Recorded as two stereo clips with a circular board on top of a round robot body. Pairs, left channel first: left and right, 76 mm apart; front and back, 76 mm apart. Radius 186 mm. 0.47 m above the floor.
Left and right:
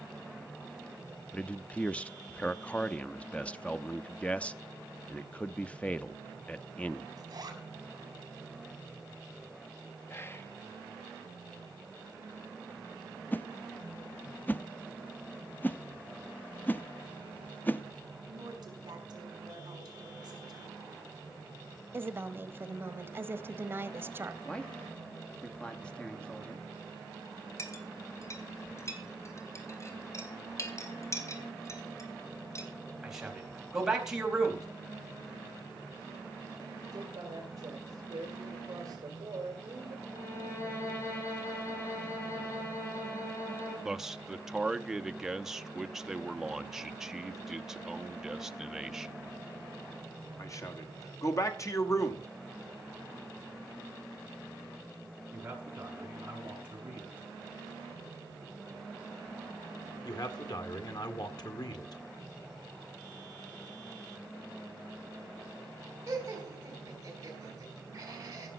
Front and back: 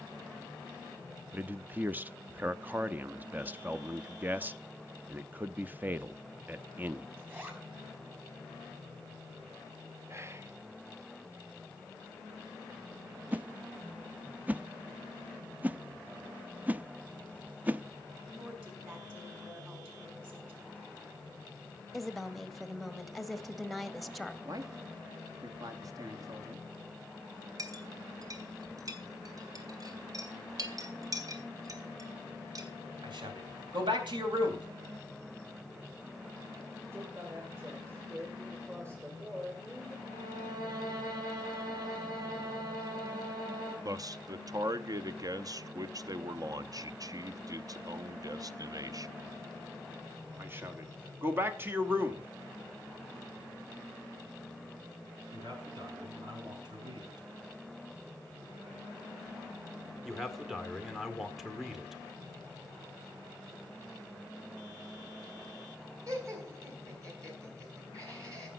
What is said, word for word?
but it had pierced pericardium as best Feldman could guess, and it could be fatal at any point. Isabel made for the moment as if to deny this charge. What? Replied the staring soldier. I shouted, "Go back to your room!" Thus, the target against which they were launched achieved its own destination. I shouted, "Go back to your room!" You have the diary and I want to read it. You have the diary and I want to read it.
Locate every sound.
1.3 s a man speaking: 145° left, 0.7 m
7.2 s a zipper: 120° right, 4 m
10.1 s whispering: 140° left, 0.9 m
13.3 s a whoosh: 130° left, 0.8 m
18.3 s a woman speaking: 115° right, 4.5 m
21.9 s a woman speaking: 90° right, 1.3 m
24.4 s a man speaking: 165° left, 1.8 m
27.6 s a clink: 140° left, 2.5 m
33.0 s a man speaking: 170° right, 3.5 m
36.9 s a woman speaking: 125° right, 2.5 m
40.1 s a violin: 150° left, 5.5 m
43.9 s a man speaking: 170° right, 0.9 m
50.4 s a man speaking: 125° left, 2.0 m
55.3 s a man speaking: 155° right, 6 m
60.0 s a man speaking: 90° left, 2.5 m
66.1 s laughter: 140° right, 4 m